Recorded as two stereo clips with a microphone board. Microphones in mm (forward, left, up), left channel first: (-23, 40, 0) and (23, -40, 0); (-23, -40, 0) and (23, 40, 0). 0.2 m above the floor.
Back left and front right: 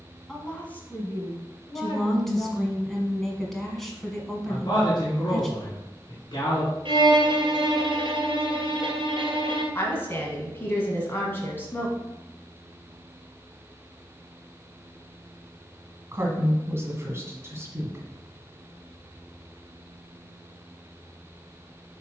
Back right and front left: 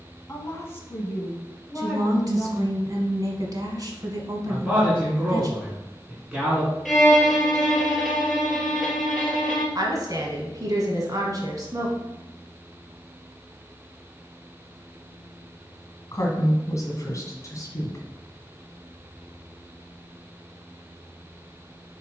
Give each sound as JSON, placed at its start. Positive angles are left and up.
{"t": 0.3, "sound": "a woman speaking", "azimuth_deg": -160, "distance_m": 1.3}
{"t": 1.8, "sound": "a woman speaking", "azimuth_deg": 35, "distance_m": 1.4}
{"t": 4.5, "sound": "a man speaking", "azimuth_deg": 145, "distance_m": 2.5}
{"t": 6.8, "sound": "a violin", "azimuth_deg": -30, "distance_m": 1.5}
{"t": 9.8, "sound": "a woman speaking", "azimuth_deg": 70, "distance_m": 1.6}
{"t": 16.1, "sound": "a woman speaking", "azimuth_deg": -100, "distance_m": 1.9}